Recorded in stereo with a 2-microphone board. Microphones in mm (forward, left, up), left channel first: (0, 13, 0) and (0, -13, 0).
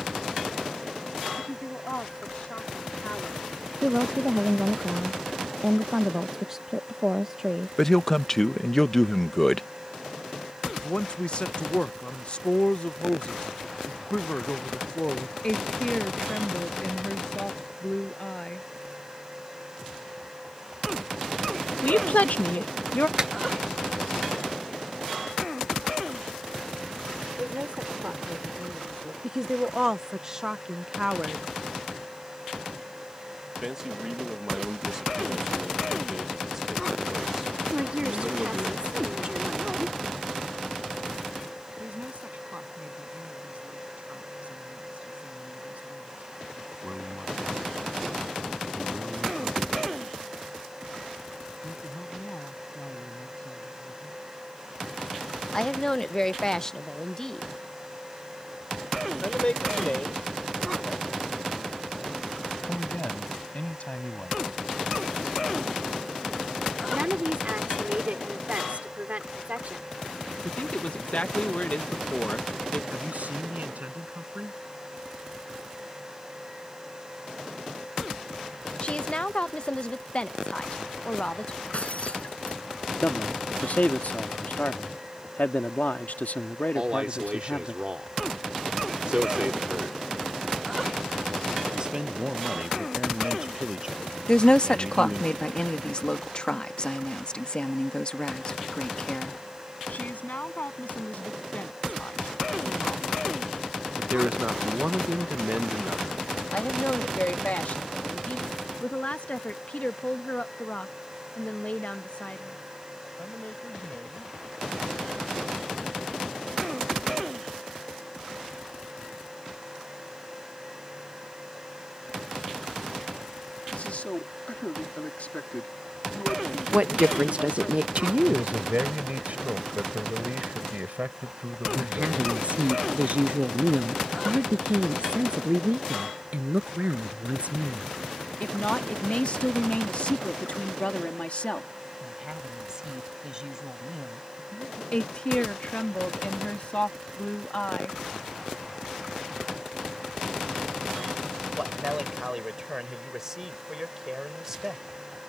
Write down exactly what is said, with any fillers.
He rose through the heavens on the cloud, and the thunderbolts which split the forest trees. But he'll come too, and you'll do him good. Once we set to work on scores of hoses, it quivered over the floor. A tear trembled in her soft blue eye. Will you pledge me your... Because they were all such shocking cowards. Fancy reading of my own disappearance in the few days of its taking place. My ears do have a signature of my own. There's no such plot made by any of these. I have known it very fashionable indeed. Trying to make my name. Come again, anytime you want. None of these acts are needed in the fence to prevent infection. I think it was exactly where it is before. Have you seen the intendant, Humphrey? She is now about Miss Elizabeth Bennet's height, or rather... Dublin, to save itself from starving, had been obliged to send the greater All part of its inhabitants. Is wrong. So say the bird. We spend more money preparing men to kill each other. There's no such cloth made by any of these local tribes, I announced, examining those rags with great care. She is now about Miss Elizabeth Bennet's height. But there is not one of them to mend another. I have known it very fashionable indeed. With a last effort, Peter pulled her up the rock and then lay down beside her. So utterly unexpected. What difference does it make to you? It is a very neat stroke that the release should be effected through the window. Having received his usual meal, Bard became sensibly weaker and looked round once more. If not, it may still remain a secret between brother and myself. Not having received his usual meal. A tear trembled in her soft blue eye. What melancholy return have you received for your care and respect?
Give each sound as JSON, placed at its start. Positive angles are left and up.
{"t": 1.4, "sound": "a woman speaking", "side_deg": 75}
{"t": 3.8, "sound": "a woman speaking", "side_deg": -20}
{"t": 7.8, "sound": "a man speaking", "side_deg": 15}
{"t": 10.8, "sound": "a man speaking", "side_deg": 45}
{"t": 15.4, "sound": "a woman speaking", "side_deg": 30}
{"t": 21.8, "sound": "a woman speaking", "side_deg": 75}
{"t": 23.2, "sound": "a clap", "side_deg": -25}
{"t": 27.4, "sound": "a woman speaking", "side_deg": -75}
{"t": 29.2, "sound": "a woman speaking", "side_deg": -20}
{"t": 33.6, "sound": "a man speaking", "side_deg": -15}
{"t": 37.7, "sound": "a woman speaking", "side_deg": -45}
{"t": 41.8, "sound": "a woman speaking", "side_deg": -65}
{"t": 46.8, "sound": "a man speaking", "side_deg": -25}
{"t": 51.6, "sound": "a man speaking", "side_deg": 65}
{"t": 55.5, "sound": "a woman speaking", "side_deg": 25}
{"t": 59.2, "sound": "a man speaking", "side_deg": 40}
{"t": 62.6, "sound": "a man speaking", "side_deg": 55}
{"t": 66.9, "sound": "a woman speaking", "side_deg": -65}
{"t": 70.5, "sound": "a man speaking", "side_deg": 60}
{"t": 72.9, "sound": "a man speaking", "side_deg": -75}
{"t": 78.8, "sound": "a woman speaking", "side_deg": 45}
{"t": 81.7, "sound": "breaking glass", "side_deg": 55}
{"t": 83.0, "sound": "a man speaking", "side_deg": 75}
{"t": 86.8, "sound": "a man speaking", "side_deg": -40}
{"t": 91.7, "sound": "a man speaking", "side_deg": -30}
{"t": 94.3, "sound": "a woman speaking", "side_deg": 40}
{"t": 99.9, "sound": "a woman speaking", "side_deg": 75}
{"t": 104.0, "sound": "a man speaking", "side_deg": -55}
{"t": 106.5, "sound": "a woman speaking", "side_deg": 65}
{"t": 108.8, "sound": "a woman speaking", "side_deg": 55}
{"t": 113.2, "sound": "a man speaking", "side_deg": 55}
{"t": 123.7, "sound": "a man speaking", "side_deg": 60}
{"t": 126.7, "sound": "a woman speaking", "side_deg": -50}
{"t": 128.3, "sound": "a man speaking", "side_deg": -70}
{"t": 131.7, "sound": "a woman speaking", "side_deg": -60}
{"t": 138.4, "sound": "a woman speaking", "side_deg": 50}
{"t": 142.0, "sound": "a woman speaking", "side_deg": -25}
{"t": 144.9, "sound": "a woman speaking", "side_deg": 45}
{"t": 151.6, "sound": "a man speaking", "side_deg": -20}